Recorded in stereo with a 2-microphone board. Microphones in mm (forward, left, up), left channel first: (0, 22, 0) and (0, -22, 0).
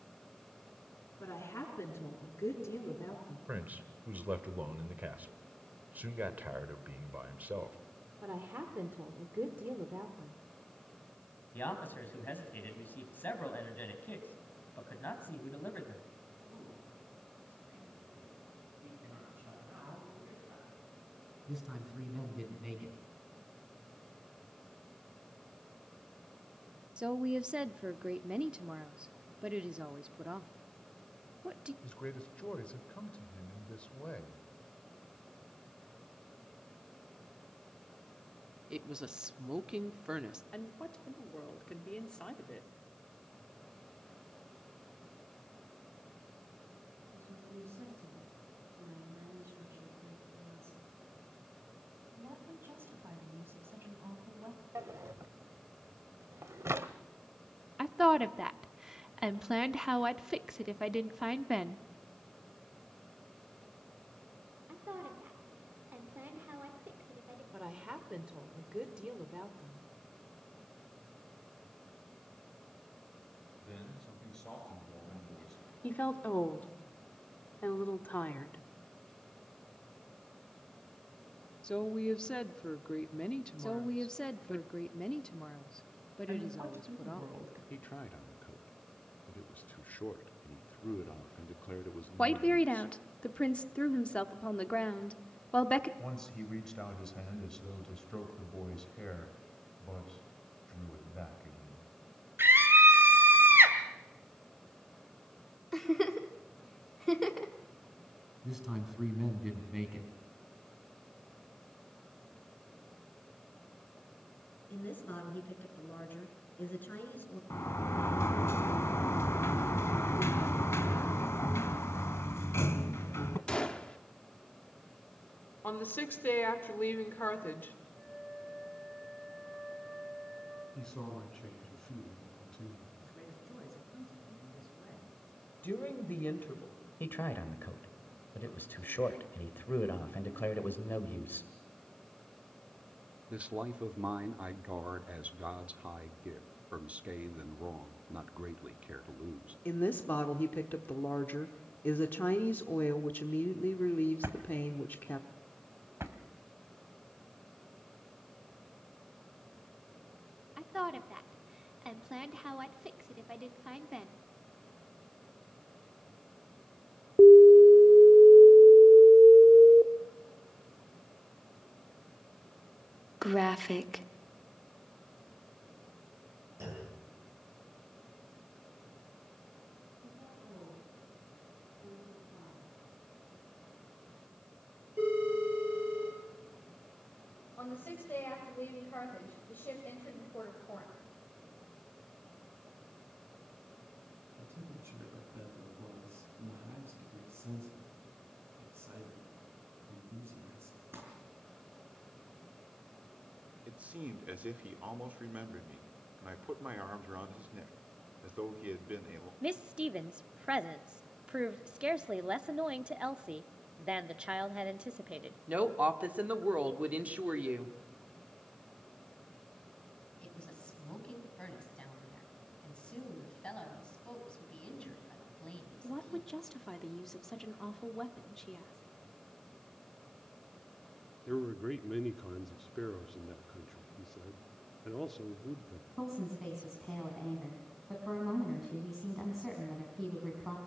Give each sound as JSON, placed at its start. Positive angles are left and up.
{"t": 1.2, "sound": "a woman speaking", "side_deg": 70, "distance_m": 6.0}
{"t": 3.5, "sound": "a man speaking", "side_deg": -40, "distance_m": 1.7}
{"t": 8.2, "sound": "a woman speaking", "side_deg": -50, "distance_m": 1.5}
{"t": 11.5, "sound": "a man speaking", "side_deg": 40, "distance_m": 3.0}
{"t": 16.5, "sound": "a man speaking", "side_deg": -50, "distance_m": 5.0}
{"t": 21.5, "sound": "a man speaking", "side_deg": -5, "distance_m": 4.5}
{"t": 27.0, "sound": "a woman speaking", "side_deg": -25, "distance_m": 0.6}
{"t": 31.8, "sound": "a man speaking", "side_deg": 25, "distance_m": 1.5}
{"t": 38.7, "sound": "a woman speaking", "side_deg": -20, "distance_m": 0.7}
{"t": 40.5, "sound": "a woman speaking", "side_deg": 20, "distance_m": 1.4}
{"t": 47.1, "sound": "a woman speaking", "side_deg": -65, "distance_m": 7.5}
{"t": 52.2, "sound": "a woman speaking", "side_deg": -55, "distance_m": 3.5}
{"t": 54.8, "sound": "a drawer", "side_deg": -85, "distance_m": 0.8}
{"t": 57.8, "sound": "a woman speaking", "side_deg": -10, "distance_m": 0.6}
{"t": 64.7, "sound": "a woman speaking", "side_deg": -50, "distance_m": 1.7}
{"t": 67.5, "sound": "a woman speaking", "side_deg": -20, "distance_m": 1.8}
{"t": 73.6, "sound": "a man speaking", "side_deg": 10, "distance_m": 8.0}
{"t": 75.8, "sound": "a woman speaking", "side_deg": 35, "distance_m": 1.2}
{"t": 81.6, "sound": "a woman speaking", "side_deg": 20, "distance_m": 0.9}
{"t": 83.6, "sound": "a woman speaking", "side_deg": 15, "distance_m": 0.6}
{"t": 86.3, "sound": "a woman speaking", "side_deg": -70, "distance_m": 3.0}
{"t": 87.7, "sound": "a man speaking", "side_deg": 35, "distance_m": 1.0}
{"t": 92.2, "sound": "a woman speaking", "side_deg": 25, "distance_m": 0.9}
{"t": 96.0, "sound": "a man speaking", "side_deg": 10, "distance_m": 2.5}
{"t": 102.4, "sound": "a scream", "side_deg": -55, "distance_m": 2.0}
{"t": 105.7, "sound": "a giggle", "side_deg": 5, "distance_m": 1.5}
{"t": 108.4, "sound": "a man speaking", "side_deg": -5, "distance_m": 3.5}
{"t": 114.7, "sound": "a woman speaking", "side_deg": 40, "distance_m": 5.5}
{"t": 117.5, "sound": "a sliding door", "side_deg": 75, "distance_m": 1.0}
{"t": 123.5, "sound": "a gunshot", "side_deg": 20, "distance_m": 0.9}
{"t": 125.6, "sound": "a woman speaking", "side_deg": 45, "distance_m": 1.7}
{"t": 127.9, "sound": "a flute", "side_deg": 0, "distance_m": 6.5}
{"t": 130.8, "sound": "a man speaking", "side_deg": 10, "distance_m": 6.0}
{"t": 133.0, "sound": "a man speaking", "side_deg": 0, "distance_m": 6.5}
{"t": 135.6, "sound": "a woman speaking", "side_deg": 45, "distance_m": 2.5}
{"t": 137.0, "sound": "a man speaking", "side_deg": 50, "distance_m": 1.9}
{"t": 143.3, "sound": "a man speaking", "side_deg": -30, "distance_m": 1.0}
{"t": 149.7, "sound": "a woman speaking", "side_deg": 45, "distance_m": 1.0}
{"t": 154.2, "sound": "a drawer", "side_deg": -80, "distance_m": 1.2}
{"t": 160.6, "sound": "a woman speaking", "side_deg": -10, "distance_m": 1.1}
{"t": 167.2, "sound": "an alarm", "side_deg": -10, "distance_m": 0.9}
{"t": 173.2, "sound": "a woman speaking", "side_deg": 0, "distance_m": 0.8}
{"t": 176.6, "sound": "a clunk", "side_deg": -70, "distance_m": 10.0}
{"t": 180.0, "sound": "a woman speaking", "side_deg": -65, "distance_m": 8.5}
{"t": 185.0, "sound": "a phone ringing", "side_deg": -45, "distance_m": 9.5}
{"t": 187.6, "sound": "a woman speaking", "side_deg": 45, "distance_m": 2.5}
{"t": 194.4, "sound": "a man speaking", "side_deg": -65, "distance_m": 6.0}
{"t": 200.9, "sound": "crumpling", "side_deg": -55, "distance_m": 5.0}
{"t": 203.7, "sound": "a man speaking", "side_deg": -35, "distance_m": 1.3}
{"t": 209.4, "sound": "a woman speaking", "side_deg": -25, "distance_m": 0.7}
{"t": 215.5, "sound": "a woman speaking", "side_deg": -35, "distance_m": 1.3}
{"t": 220.2, "sound": "a woman speaking", "side_deg": 20, "distance_m": 4.5}
{"t": 225.8, "sound": "a woman speaking", "side_deg": 5, "distance_m": 1.0}
{"t": 231.3, "sound": "a man speaking", "side_deg": 5, "distance_m": 0.9}
{"t": 236.0, "sound": "a woman speaking", "side_deg": -5, "distance_m": 3.5}